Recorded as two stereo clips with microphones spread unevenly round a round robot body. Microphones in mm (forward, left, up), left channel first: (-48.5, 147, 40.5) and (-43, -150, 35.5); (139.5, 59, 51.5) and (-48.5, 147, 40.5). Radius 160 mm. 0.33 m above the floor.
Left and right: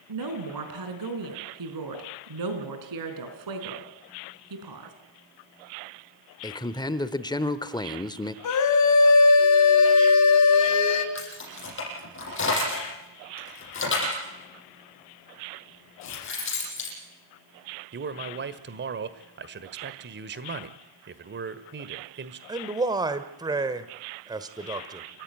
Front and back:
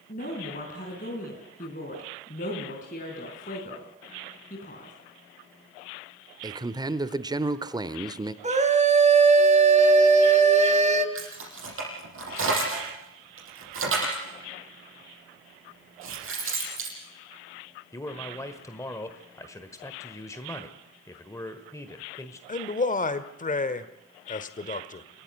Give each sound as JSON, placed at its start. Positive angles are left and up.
{"t": 0.1, "sound": "a woman speaking", "azimuth_deg": -85, "distance_m": 4.5}
{"t": 6.4, "sound": "a man speaking", "azimuth_deg": 145, "distance_m": 0.9}
{"t": 8.4, "sound": "a scream", "azimuth_deg": 105, "distance_m": 2.5}
{"t": 11.2, "sound": "keys jangling", "azimuth_deg": 140, "distance_m": 7.5}
{"t": 17.9, "sound": "a man speaking", "azimuth_deg": -95, "distance_m": 1.5}
{"t": 22.5, "sound": "a man speaking", "azimuth_deg": -25, "distance_m": 1.4}